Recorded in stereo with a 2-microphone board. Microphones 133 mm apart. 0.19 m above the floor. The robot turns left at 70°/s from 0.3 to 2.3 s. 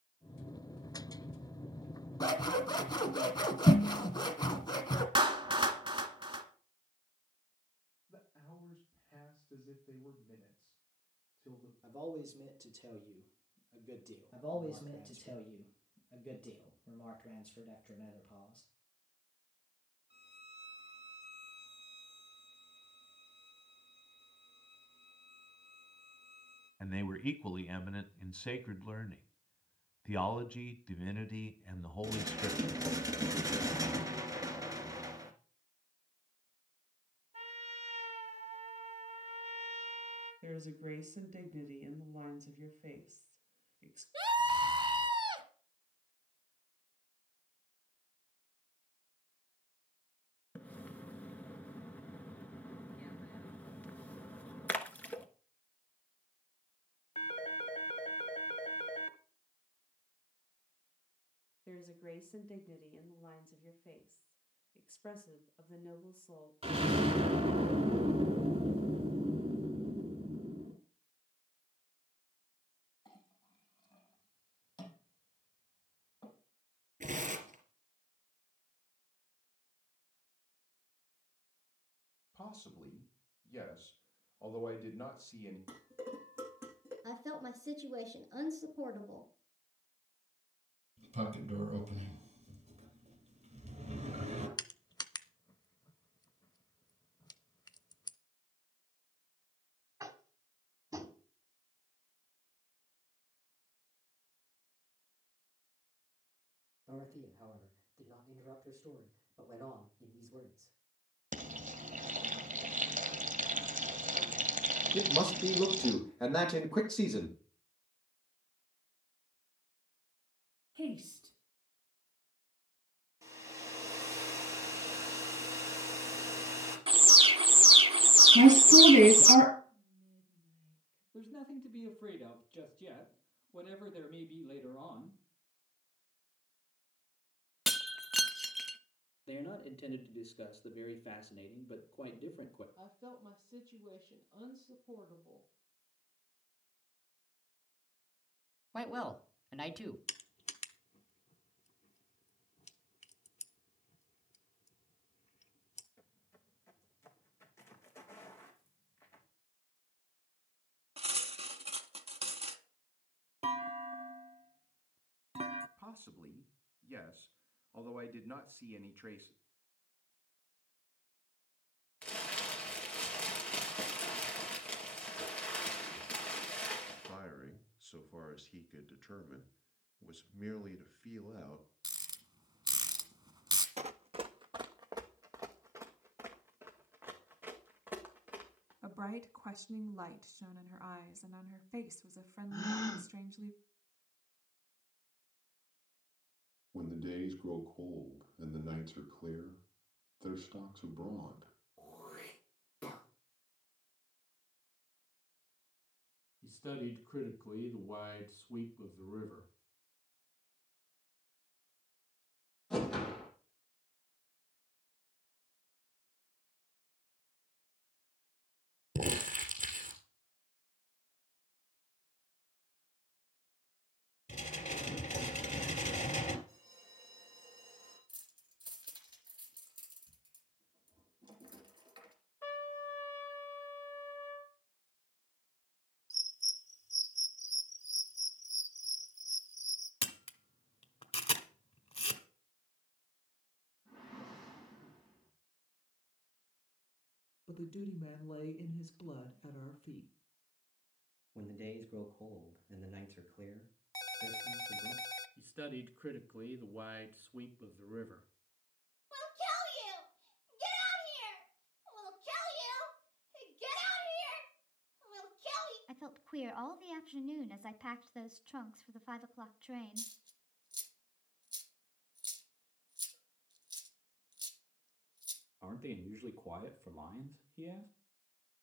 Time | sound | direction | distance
2.2 | scissors | 30° left (ahead or behind) | 2.0 m
5.2 | a clap | 40° right (ahead or behind) | 1.8 m
8.1 | a man speaking | 15° left (ahead or behind) | 5.5 m
11.8 | a man speaking | 20° right (ahead or behind) | 5.5 m
14.3 | a man speaking | 10° left (ahead or behind) | 4 m
20.1 | a violin | 50° right (ahead or behind) | 5 m
26.8 | a man speaking | 10° left (ahead or behind) | 1.1 m
32.0 | dishes clattering | 25° right (ahead or behind) | 1.8 m
37.3 | a trumpet | 60° right (ahead or behind) | 1.9 m
40.4 | a woman speaking | 65° right (ahead or behind) | 4 m
44.1 | a scream | 40° right (ahead or behind) | 1.7 m
50.5 | a splash | 15° left (ahead or behind) | 1.3 m
57.1 | a phone ringing | 55° left (ahead or behind) | 1.5 m
61.7 | a woman speaking | 10° left (ahead or behind) | 4.5 m
66.6 | an explosion | 45° right (ahead or behind) | 2.5 m
73.0 | a clink | 35° left (ahead or behind) | 4 m
77.0 | tearing paper | 75° right (ahead or behind) | 3.5 m
82.3 | a man speaking | 20° left (ahead or behind) | 6 m
85.7 | dishes clattering | 15° right (ahead or behind) | 8.5 m
87.0 | a woman speaking | 25° right (ahead or behind) | 4 m
91.0 | a sliding door | 60° right (ahead or behind) | 3 m
94.6 | crushing | 30° left (ahead or behind) | 0.7 m
100.0 | tapping | 25° right (ahead or behind) | 1.6 m
106.9 | a man speaking | 20° right (ahead or behind) | 9 m
111.3 | frying | 80° right | 2.0 m
114.9 | a man speaking | 5° left (ahead or behind) | 6.5 m
120.8 | a woman speaking | 35° right (ahead or behind) | 1.9 m
123.2 | a hair dryer | 20° right (ahead or behind) | 4.5 m
126.9 | an alarm | 45° right (ahead or behind) | 1.0 m
128.3 | a woman speaking | 70° right (ahead or behind) | 3 m
129.7 | whispering | 60° right (ahead or behind) | 3.5 m
131.1 | a man speaking | 10° left (ahead or behind) | 6.5 m
137.7 | breaking glass | centre (ahead or behind) | 0.9 m
139.3 | a man speaking | 50° left (ahead or behind) | 2.5 m
142.8 | a woman speaking | 30° right (ahead or behind) | 5.5 m
148.7 | a man speaking | centre (ahead or behind) | 1.4 m
150.1 | crushing | 60° left (ahead or behind) | 0.8 m
156.0 | footsteps | 20° left (ahead or behind) | 1.4 m
161.0 | cutlery clinking | 50° right (ahead or behind) | 0.9 m
163.4 | a clunk | 55° right (ahead or behind) | 0.5 m
165.8 | a man speaking | 15° right (ahead or behind) | 2 m
172.0 | crumpling | 10° left (ahead or behind) | 3.5 m
176.9 | a man speaking | centre (ahead or behind) | 2.5 m
181.8 | a rattle | 30° right (ahead or behind) | 1.5 m
183.8 | running footsteps | 60° right (ahead or behind) | 0.6 m
188.8 | a woman speaking | 25° right (ahead or behind) | 1.4 m
192.5 | a gasp | 25° left (ahead or behind) | 1.0 m
196.7 | a man speaking | 35° right (ahead or behind) | 5 m
201.8 | throat clearing | 10° left (ahead or behind) | 7.5 m
206.4 | a man speaking | 20° left (ahead or behind) | 7 m
212.7 | a whoosh | 5° left (ahead or behind) | 6.5 m
218.9 | crumpling | 85° right | 4 m
224.3 | dishes clattering | 65° left (ahead or behind) | 2.5 m
226.5 | a bell | 25° right (ahead or behind) | 6 m
228.1 | keys jangling | 35° right (ahead or behind) | 2.5 m
232.4 | a trumpet | 20° left (ahead or behind) | 4 m
236.1 | a bird | 65° left (ahead or behind) | 1.1 m
240.0 | a camera shutter | 45° left (ahead or behind) | 1.2 m
243.8 | a whoosh | centre (ahead or behind) | 9.5 m
247.5 | a woman speaking | 50° left (ahead or behind) | 2 m
251.3 | a man speaking | 15° right (ahead or behind) | 4.5 m
253.9 | a ringtone | 30° left (ahead or behind) | 0.8 m
255.4 | a man speaking | 15° right (ahead or behind) | 2.5 m
259.1 | a shout | 15° left (ahead or behind) | 6 m
265.9 | a woman speaking | 5° right (ahead or behind) | 1.2 m
270.0 | a dropped coin | 35° right (ahead or behind) | 1.2 m
275.6 | a man speaking | 20° right (ahead or behind) | 3.5 m